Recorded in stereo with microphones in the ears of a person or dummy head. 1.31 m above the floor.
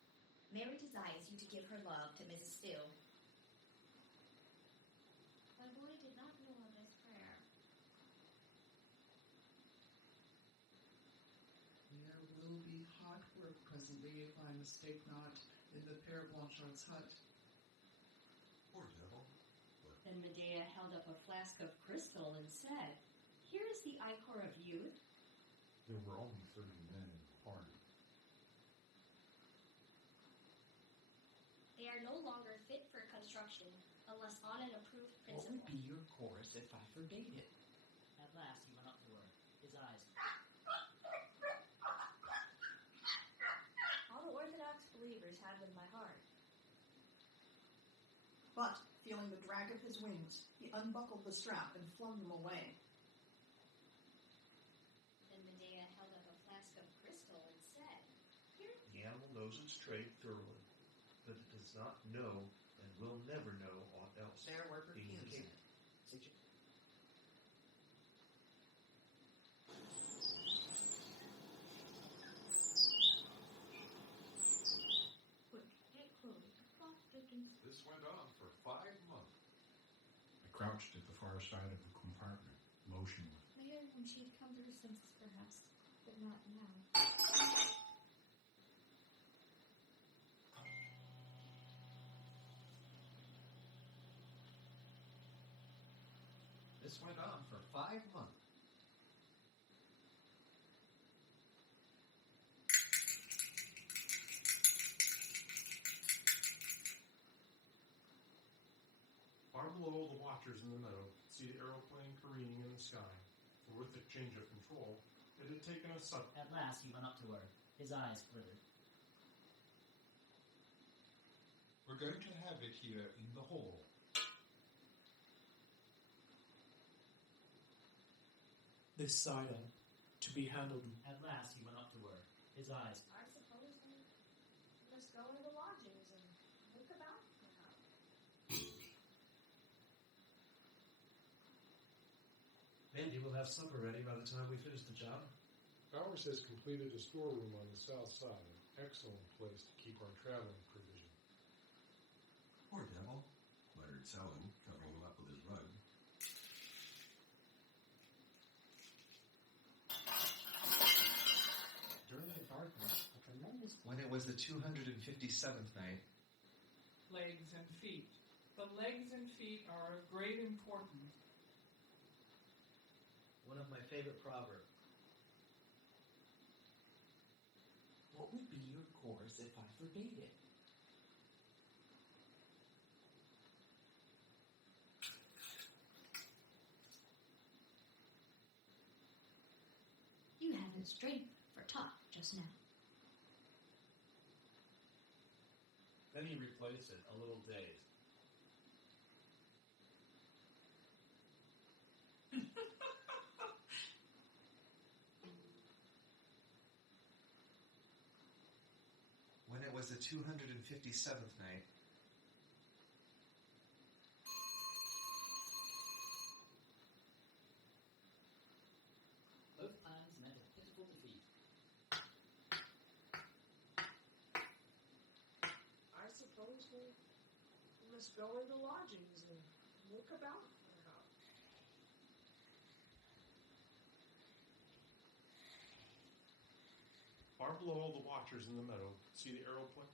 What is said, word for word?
Mary desires you to give her love to Missus Steele. My boy did not know of this prayer. There will be hot work presently, if I mistake not, in the Père Blanchard's hut. Poor devil. Then Medea held up a flask of crystal and said, "Here is the ichor of youth." There were only thirty men in the party. They are no longer fit for construction, unless on an approved principle. What would be your course if I forbade it? At last he went up to her, his eyes. All the Orthodox believers have in my heart. But, feeling the drag of his wings, he unbuckled the strap and flung them away. Then Medea held up a flask of crystal and said, "Here." The animal knows its trade thoroughly, but it does not know and will never know aught else. There were perfumes in it. This went on for five months. I crouched at the far side of the compartment, motionless. Later, when she had come to her senses, perhaps, but not now. This went on for five months. Far below, the watchers in the meadow could see the aeroplane careening in the sky, for with the change of control, it had taken a sudden... At last he went up to her. His eyes glittered. We're going to have it here in the hall. This side up, to be handled. At last he went up to her. His eyes... I suppose we must go into the lodgings and look about now. Mandy will have supper ready by the time we finish the job. Bowers has completed a storeroom on the south side, an excellent place to keep our traveling provision. Poor devil, muttered Selwyn, covering him up with his rug. During the darkness, a tremendous... When it was the two hundred fifty-seventh night. Legs and feet. The legs and feet are of great importance. One of my favorite proverbs. What would be your course if I forbade it? You haven't strength for talk just now. Then he replaced it, a little dazed. When it was the two hundred fifty-seventh night. Both plans met a pitiful defeat. I suppose we must go into lodgings and look about for her. Far below, the watchers in the meadow see the aeroplane.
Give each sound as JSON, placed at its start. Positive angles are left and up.
{"t": 0.5, "sound": "a woman speaking", "side_deg": 60, "distance_m": 1.1}
{"t": 5.6, "sound": "a woman speaking", "side_deg": 60, "distance_m": 1.1}
{"t": 11.9, "sound": "a woman speaking", "side_deg": 65, "distance_m": 1.2}
{"t": 18.7, "sound": "a man speaking", "side_deg": 40, "distance_m": 1.1}
{"t": 20.0, "sound": "a woman speaking", "side_deg": -35, "distance_m": 0.8}
{"t": 25.9, "sound": "a man speaking", "side_deg": -15, "distance_m": 0.6}
{"t": 31.8, "sound": "a woman speaking", "side_deg": 35, "distance_m": 0.8}
{"t": 35.3, "sound": "a woman speaking", "side_deg": -5, "distance_m": 0.7}
{"t": 38.2, "sound": "a man speaking", "side_deg": 25, "distance_m": 1.2}
{"t": 40.2, "sound": "a squeak", "side_deg": -50, "distance_m": 1.0}
{"t": 44.1, "sound": "a woman speaking", "side_deg": -15, "distance_m": 0.7}
{"t": 48.6, "sound": "a woman speaking", "side_deg": 15, "distance_m": 0.6}
{"t": 55.3, "sound": "a woman speaking", "side_deg": 50, "distance_m": 1.0}
{"t": 58.9, "sound": "a man speaking", "side_deg": -35, "distance_m": 0.6}
{"t": 64.4, "sound": "a man speaking", "side_deg": 65, "distance_m": 1.0}
{"t": 69.7, "sound": "a bird", "side_deg": -10, "distance_m": 0.9}
{"t": 75.5, "sound": "a woman speaking", "side_deg": 10, "distance_m": 0.6}
{"t": 77.6, "sound": "a man speaking", "side_deg": 65, "distance_m": 1.0}
{"t": 80.4, "sound": "a man speaking", "side_deg": 65, "distance_m": 1.4}
{"t": 83.5, "sound": "a woman speaking", "side_deg": 65, "distance_m": 0.7}
{"t": 86.9, "sound": "a doorbell", "side_deg": -10, "distance_m": 0.5}
{"t": 90.5, "sound": "a microwave", "side_deg": 0, "distance_m": 0.8}
{"t": 96.8, "sound": "a man speaking", "side_deg": 70, "distance_m": 1.3}
{"t": 102.7, "sound": "a bell", "side_deg": 45, "distance_m": 0.5}
{"t": 109.5, "sound": "a man speaking", "side_deg": 60, "distance_m": 0.7}
{"t": 116.3, "sound": "a man speaking", "side_deg": 70, "distance_m": 1.3}
{"t": 121.9, "sound": "a man speaking", "side_deg": 40, "distance_m": 1.1}
{"t": 124.2, "sound": "a snare drum", "side_deg": 65, "distance_m": 1.3}
{"t": 129.0, "sound": "a woman speaking", "side_deg": 40, "distance_m": 0.6}
{"t": 131.0, "sound": "a man speaking", "side_deg": 70, "distance_m": 1.3}
{"t": 133.1, "sound": "a woman speaking", "side_deg": 20, "distance_m": 1.0}
{"t": 138.5, "sound": "a clunk", "side_deg": -10, "distance_m": 0.9}
{"t": 142.9, "sound": "a man speaking", "side_deg": 70, "distance_m": 1.3}
{"t": 145.9, "sound": "a man speaking", "side_deg": -65, "distance_m": 0.7}
{"t": 152.7, "sound": "a man speaking", "side_deg": 75, "distance_m": 1.3}
{"t": 156.2, "sound": "crushing", "side_deg": 50, "distance_m": 0.6}
{"t": 159.9, "sound": "dishes clattering", "side_deg": 50, "distance_m": 0.7}
{"t": 162.0, "sound": "a man speaking", "side_deg": -5, "distance_m": 0.9}
{"t": 163.8, "sound": "a man speaking", "side_deg": -5, "distance_m": 0.7}
{"t": 167.1, "sound": "a woman speaking", "side_deg": 30, "distance_m": 0.9}
{"t": 173.4, "sound": "a man speaking", "side_deg": 5, "distance_m": 0.8}
{"t": 178.1, "sound": "a woman speaking", "side_deg": -5, "distance_m": 0.6}
{"t": 185.0, "sound": "tape being pulled", "side_deg": 50, "distance_m": 1.5}
{"t": 190.4, "sound": "a woman speaking", "side_deg": 70, "distance_m": 0.8}
{"t": 196.1, "sound": "a man speaking", "side_deg": 50, "distance_m": 0.9}
{"t": 202.3, "sound": "a giggle", "side_deg": 45, "distance_m": 1.4}
{"t": 205.2, "sound": "a snare drum", "side_deg": 10, "distance_m": 1.0}
{"t": 209.5, "sound": "a man speaking", "side_deg": -60, "distance_m": 0.7}
{"t": 214.2, "sound": "a phone ringing", "side_deg": -25, "distance_m": 0.6}
{"t": 219.6, "sound": "a man speaking", "side_deg": 35, "distance_m": 0.8}
{"t": 221.9, "sound": "hammering", "side_deg": 15, "distance_m": 0.6}
{"t": 225.9, "sound": "a woman speaking", "side_deg": -45, "distance_m": 0.7}
{"t": 231.2, "sound": "whispering", "side_deg": -5, "distance_m": 0.7}
{"t": 237.4, "sound": "a man speaking", "side_deg": 40, "distance_m": 0.5}